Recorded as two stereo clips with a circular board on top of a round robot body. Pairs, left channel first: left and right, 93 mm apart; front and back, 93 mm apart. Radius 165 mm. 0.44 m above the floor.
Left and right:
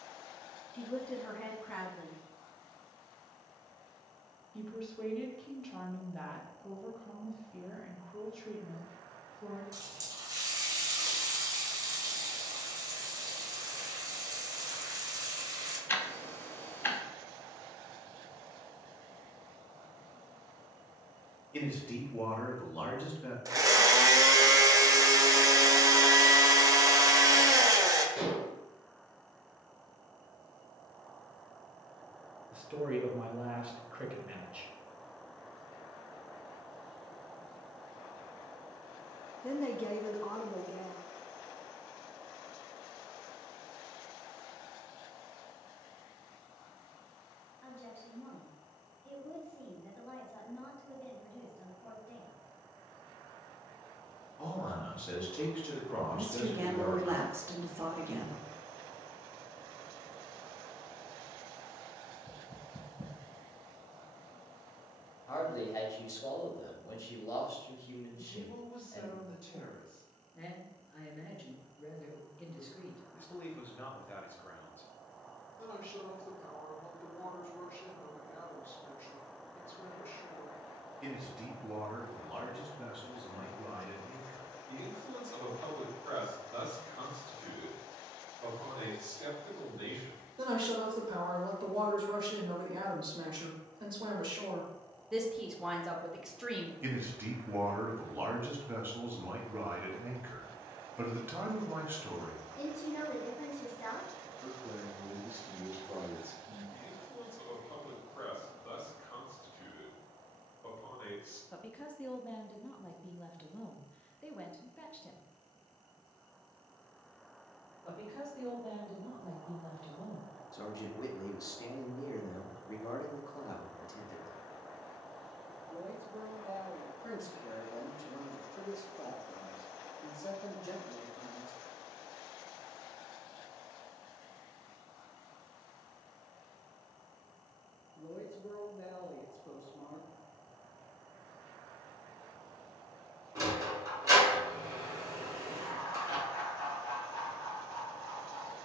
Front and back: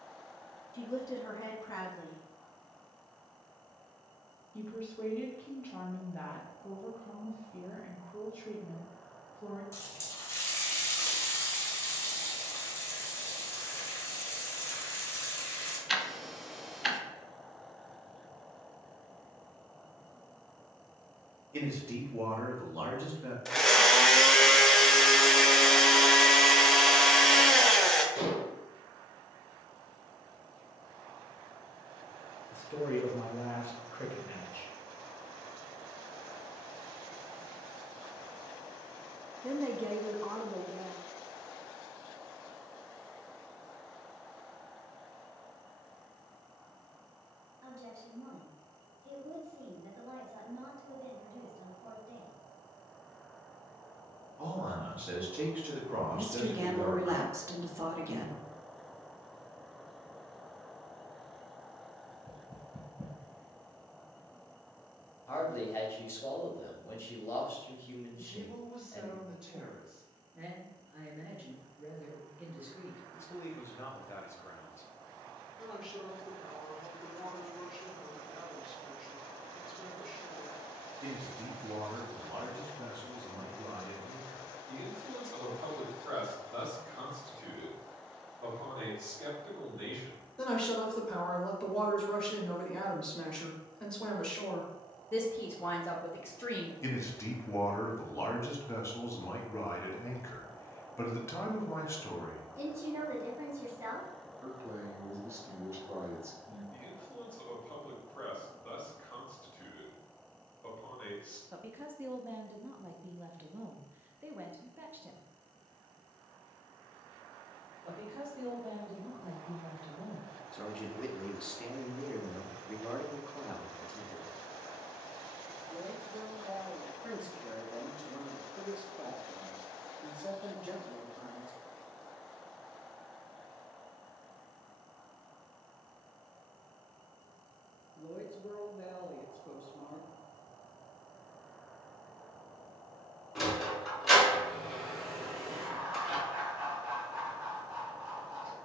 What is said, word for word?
She lifted her head proudly. He persuaded King Charming that, overcome with fear and cruel treatment, Florence In its deep water, the largest vessel. The story of my last cricket match. Then they gave an audible gasp. Objection one. It would seem that the lights ought not to have been produced on the fourth day. Paul says takes to the cross. Mister Gamble relapsed into thought again. Hardly had she swallowed them when she lost her human shape. The funeral was set on the terrace. And, I imagine, rather indiscreet. This belief was not without its grounds. Now shut off the power. I hope the waters rush in on the gallows station. Let's swim ashore. In its deep water, the largest vessels might glide at anchor. The influence of a public press thus constituted upon a skeptical nation. Then I shut off the power and let the waters rush in over the atom smasher and swam ashore. This piece winds up with extreme. In its deep water, the largest vessels might ride at anchor. But at the time of my story... Didn't you know the difference yourself? Her playing was distinguished by its heat. The influence of a public press thus constituted upon a... But because the old man did not like being left alone, they went and fetched him. But because the old man did not like being left alone... Sergeant Whitley was standing near them, regarding the crowd attentively. Lloydsboro Valley Prince carried them to one of the prettiest platforms and set them gently upon it. Lloydsboro Valley, it's postmarked.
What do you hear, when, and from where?
0.7 s a woman speaking: 20° left, 1.1 m
4.5 s a woman speaking: 15° left, 1.2 m
9.7 s a running tap: 55° right, 0.9 m
15.9 s ticking: 95° left, 0.6 m
21.5 s a man speaking: 140° left, 1.2 m
23.4 s a blender: 85° right, 0.7 m
28.1 s dishes clattering: 175° right, 1.9 m
32.5 s a man speaking: 30° right, 1.1 m
39.4 s a woman speaking: 135° left, 0.9 m
47.6 s a woman speaking: 150° left, 1.6 m
54.4 s a man speaking: 145° left, 1.3 m
56.1 s a woman speaking: 140° right, 0.8 m
62.3 s knocking: 95° right, 1.8 m
65.3 s a man speaking: 55° left, 1.2 m
68.1 s a woman speaking: 105° left, 1.6 m
70.3 s a man speaking: 155° left, 1.4 m
73.1 s a man speaking: 35° left, 1.0 m
75.6 s a woman speaking: 100° left, 1.4 m
81.0 s a man speaking: 170° right, 1.1 m
84.7 s a man speaking: 145° right, 2.0 m
90.4 s a woman speaking: 80° right, 1.1 m
95.1 s a woman speaking: 10° right, 0.8 m
96.8 s a man speaking: 40° right, 1.0 m
102.6 s a woman speaking: 135° left, 1.3 m
104.4 s a man speaking: 140° right, 1.2 m
106.7 s a man speaking: 55° left, 1.4 m
111.5 s a woman speaking: 145° left, 0.7 m
117.8 s a woman speaking: 170° left, 1.8 m
120.5 s a man speaking: 75° left, 0.9 m
125.7 s a woman speaking: 130° right, 0.8 m
127.0 s a man speaking: 110° left, 1.1 m
138.0 s a woman speaking: 55° left, 0.8 m
143.3 s a sliding door: 90° right, 1.5 m
145.5 s laughter: 120° left, 1.3 m